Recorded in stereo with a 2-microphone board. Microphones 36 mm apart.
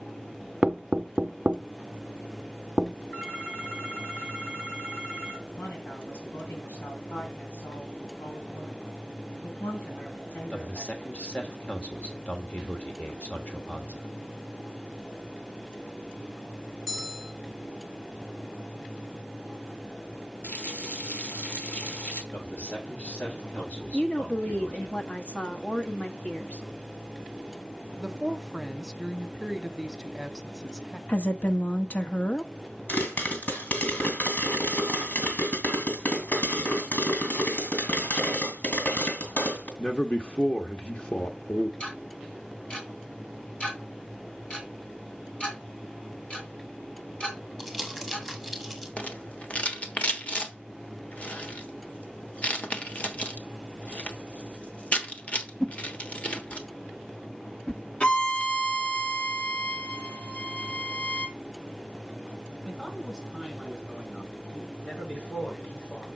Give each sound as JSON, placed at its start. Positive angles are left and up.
{"t": 0.6, "sound": "knocking", "side_deg": -40, "distance_m": 0.8}
{"t": 3.1, "sound": "a phone ringing", "side_deg": 40, "distance_m": 6.0}
{"t": 5.6, "sound": "a man speaking", "side_deg": 75, "distance_m": 4.5}
{"t": 10.5, "sound": "a man speaking", "side_deg": 40, "distance_m": 1.4}
{"t": 16.9, "sound": "a bell", "side_deg": -10, "distance_m": 1.5}
{"t": 20.4, "sound": "a running tap", "side_deg": 50, "distance_m": 1.2}
{"t": 22.3, "sound": "a man speaking", "side_deg": 60, "distance_m": 5.0}
{"t": 23.9, "sound": "a woman speaking", "side_deg": 40, "distance_m": 1.2}
{"t": 28.0, "sound": "a woman speaking", "side_deg": -15, "distance_m": 1.1}
{"t": 31.1, "sound": "a woman speaking", "side_deg": 45, "distance_m": 0.8}
{"t": 32.9, "sound": "a pop", "side_deg": 65, "distance_m": 2.0}
{"t": 39.8, "sound": "a man speaking", "side_deg": 40, "distance_m": 0.9}
{"t": 41.8, "sound": "ticking", "side_deg": 35, "distance_m": 2.5}
{"t": 47.6, "sound": "crumpling", "side_deg": 5, "distance_m": 2.0}
{"t": 49.0, "sound": "a rattle", "side_deg": 40, "distance_m": 1.2}
{"t": 55.6, "sound": "a whoosh", "side_deg": 25, "distance_m": 0.5}
{"t": 58.0, "sound": "a violin", "side_deg": 35, "distance_m": 0.9}
{"t": 62.6, "sound": "a man speaking", "side_deg": 25, "distance_m": 5.5}
{"t": 64.8, "sound": "a man speaking", "side_deg": 50, "distance_m": 7.5}